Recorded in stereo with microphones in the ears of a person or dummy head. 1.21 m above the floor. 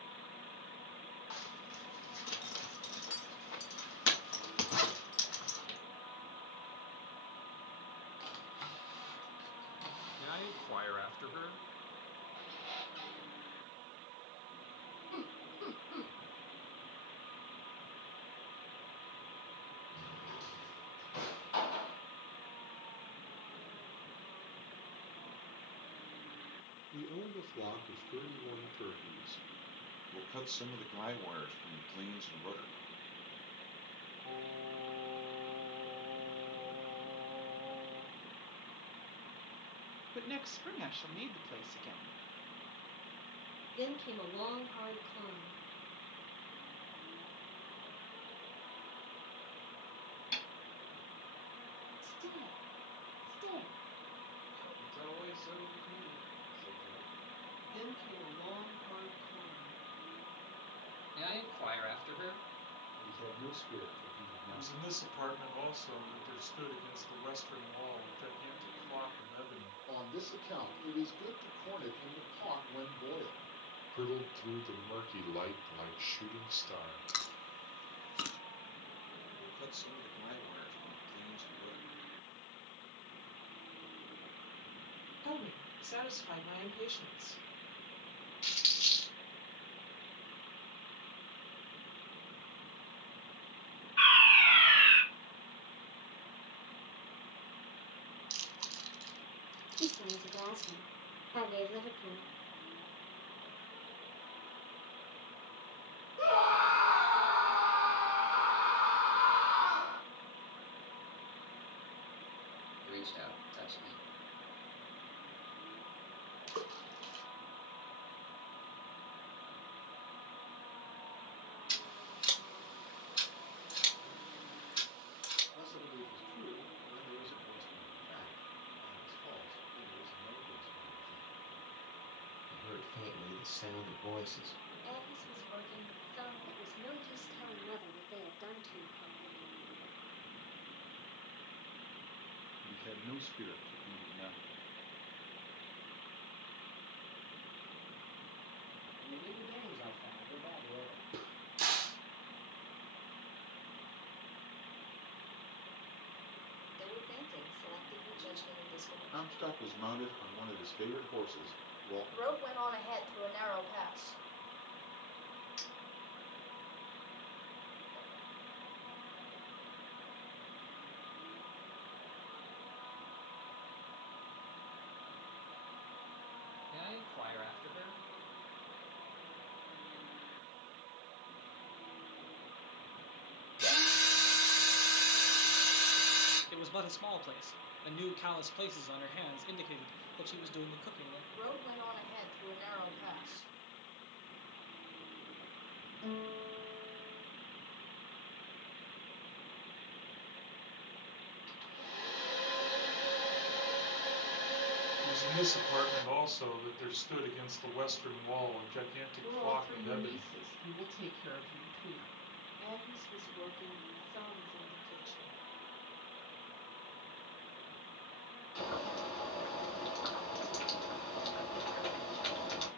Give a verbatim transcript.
Can I inquire after her? We owned a flock of thirty-one turkeys. We'll cut some of the guy wires from the planes and rudder. But next spring I shall need the place again. Then came a long, hard climb. Stay, stay. It's always so with me, said Joe. Then came a long, hard climb. May I inquire after her? But he had no spirit for heeding that. It was in this apartment also that there stood against the western wall a gigantic clock of ebony. On this account, it is good to corn it in the pot when boiled. Hurtled through the murky light like shooting star. We'll cut some of the guy wires from the planes and rudder. Elwing satisfied my impatience. He's going to Glasgow. I gave Liverpool. He reached out, touched me. Thus a belief is true when there is a corresponding fact, and is false when there is no corresponding fact. I heard faintly the sound of voices. Agnes was working, found there was no use telling Mother what they had done to Hubbard. But he had no spirit for heeding now. From the very beginnings, I found we're badly organized. There were paintings selected with judgment and discrimination. Comstock was mounted on one of his favorite horses, while the road went on ahead through a narrow pass. May I inquire after her? It was but a small place, and new callous places on her hands indicated that she was doing the cooking of... The road went on ahead through a narrow pass. It was in this apartment also that there stood against the western wall a gigantic We're flock of ebony. We're all three your nieces, and we'll take care of you between us. Agnes was working, thumbs in the kitchen.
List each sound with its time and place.
1.3 s a zipper: 70° left (ahead or behind), 0.9 m
8.2 s a drawer: 20° left (ahead or behind), 1.5 m
10.2 s a man speaking: 75° left (ahead or behind), 0.7 m
12.3 s a squeak: 30° left (ahead or behind), 1.4 m
15.1 s laughter: 85° left, 0.9 m
19.9 s a drawer: 60° left (ahead or behind), 2.5 m
26.9 s a man speaking: 40° left (ahead or behind), 1.1 m
30.1 s a man speaking: 5° left (ahead or behind), 0.8 m
34.2 s singing: 50° left (ahead or behind), 2 m
40.1 s a woman speaking: centre (ahead or behind), 0.7 m
43.8 s a woman speaking: 35° left (ahead or behind), 1.5 m
50.3 s a snare drum: 55° left (ahead or behind), 1.7 m
52.0 s a woman speaking: 50° right (ahead or behind), 1.1 m
54.8 s a woman speaking: 20° left (ahead or behind), 2.5 m
57.7 s a woman speaking: 35° left (ahead or behind), 3 m
61.1 s a man speaking: 55° left (ahead or behind), 1.2 m
63.0 s a man speaking: 30° left (ahead or behind), 3.5 m
64.5 s a man speaking: 80° left, 1.6 m
69.9 s a man speaking: 55° left (ahead or behind), 2 m
73.9 s a man speaking: 45° left (ahead or behind), 1.3 m
77.1 s chewing: 70° left (ahead or behind), 0.5 m
79.4 s a man speaking: 60° left (ahead or behind), 1.2 m
85.2 s a woman speaking: 35° left (ahead or behind), 3.5 m
88.4 s crumpling: 40° left (ahead or behind), 2.0 m
94.0 s a fire alarm: 20° left (ahead or behind), 1.2 m
98.3 s chewing: 80° right, 0.7 m
99.8 s a woman speaking: 50° left (ahead or behind), 3 m
106.2 s a scream: 75° left (ahead or behind), 1.3 m
112.8 s a man speaking: 40° left (ahead or behind), 3.5 m
116.5 s a splash: 50° right (ahead or behind), 1.2 m
121.7 s scissors: 25° left (ahead or behind), 1.2 m
125.5 s a man speaking: 35° left (ahead or behind), 2 m
132.5 s a man speaking: 55° left (ahead or behind), 3 m
134.8 s a woman speaking: 40° left (ahead or behind), 3.5 m
136.5 s a woman speaking: centre (ahead or behind), 1.1 m
142.6 s a man speaking: 10° right (ahead or behind), 0.6 m
149.0 s a man speaking: 35° left (ahead or behind), 1.7 m
151.1 s a crack: 40° right (ahead or behind), 0.5 m
156.8 s a woman speaking: 20° left (ahead or behind), 1.5 m
159.1 s a man speaking: 25° left (ahead or behind), 3 m
162.1 s a woman speaking: 20° left (ahead or behind), 1.6 m
165.6 s a clink: 40° left (ahead or behind), 3 m
176.7 s a man speaking: 30° right (ahead or behind), 1.1 m
183.6 s a drill: 75° left (ahead or behind), 1.4 m
186.5 s a man speaking: 60° left (ahead or behind), 0.6 m
191.3 s a woman speaking: 50° left (ahead or behind), 3 m
196.0 s a guitar: 60° left (ahead or behind), 1.6 m
201.5 s a hair dryer: 50° left (ahead or behind), 2.0 m
205.0 s a man speaking: 40° left (ahead or behind), 3.5 m
209.2 s a woman speaking: 35° right (ahead or behind), 1.1 m
212.6 s a woman speaking: 55° left (ahead or behind), 2.5 m
218.6 s boiling: 30° left (ahead or behind), 2.5 m